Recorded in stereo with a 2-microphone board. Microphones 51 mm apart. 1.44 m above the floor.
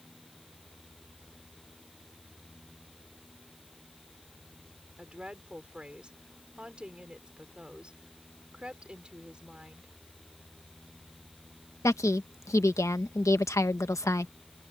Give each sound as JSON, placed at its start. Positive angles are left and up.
{"t": 5.0, "sound": "a woman speaking", "side_deg": -20}
{"t": 11.8, "sound": "a woman speaking", "side_deg": 80}